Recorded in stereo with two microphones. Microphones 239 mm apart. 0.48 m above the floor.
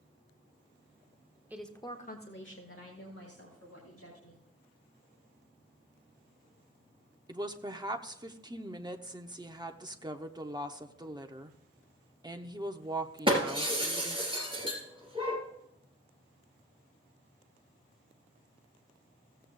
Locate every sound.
1.5 s a woman speaking: 10° right (ahead or behind), 1.0 m; by 4.4 s 75° left (ahead or behind), 3.5 m
7.3 s a woman speaking: 15° right (ahead or behind), 0.7 m
13.3 s breaking glass: 20° right (ahead or behind), 2.5 m